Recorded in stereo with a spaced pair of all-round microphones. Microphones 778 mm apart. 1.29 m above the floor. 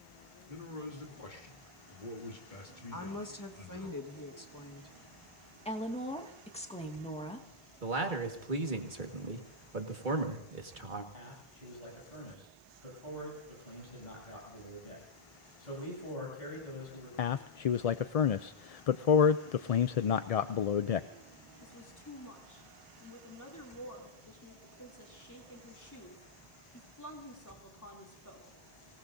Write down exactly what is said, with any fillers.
Then arose the question of what was best to be done. I must have fainted, he explained. Eleanor? exclaimed Nora. The latter is pleasing, certainly, but the former is charm. She was like a furnace, but forward the flames did not get off the deck. So we four carried those who were aft. She was like a furnace, but forward the flames had not got below deck. This was too much, and with another roar which made the princess shake in her shoes, he flung himself upon his foe.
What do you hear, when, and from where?
0.5 s a man speaking: 70° left (ahead or behind), 3 m
2.9 s a woman speaking: 25° left (ahead or behind), 1.7 m
5.7 s a woman speaking: 10° left (ahead or behind), 2.0 m
7.8 s a man speaking: 75° right (ahead or behind), 1.9 m
11.1 s a man speaking: 60° left (ahead or behind), 8 m
17.2 s a man speaking: 55° left (ahead or behind), 0.5 m
21.6 s a woman speaking: 20° left (ahead or behind), 3 m